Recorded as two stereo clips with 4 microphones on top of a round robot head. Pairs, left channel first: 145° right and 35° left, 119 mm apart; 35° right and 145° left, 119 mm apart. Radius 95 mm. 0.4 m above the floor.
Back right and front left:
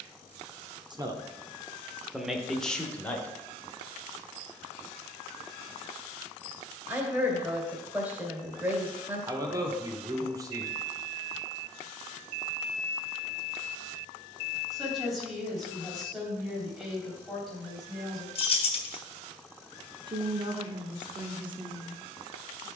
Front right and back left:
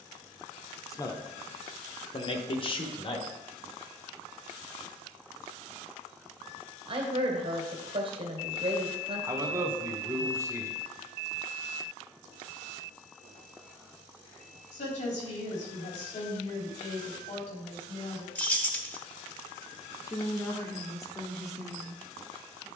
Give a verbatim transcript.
Smell it. Gonna make things shoot tonight. I've heard about the question of the grave punch. However, we will see. Such as he is, who has so nearly aid the portal has nailed it. Do you know what he was going to say?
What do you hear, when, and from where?
0.9 s a man speaking: 10° left, 1.2 m; by 3.4 s 70° right, 1.7 m
6.9 s a woman speaking: 110° left, 2 m
9.3 s a man speaking: 85° left, 1.6 m
14.7 s a woman speaking: 55° right, 3.5 m
18.4 s keys jangling: 115° right, 1.3 m
20.1 s a woman speaking: 15° left, 1.0 m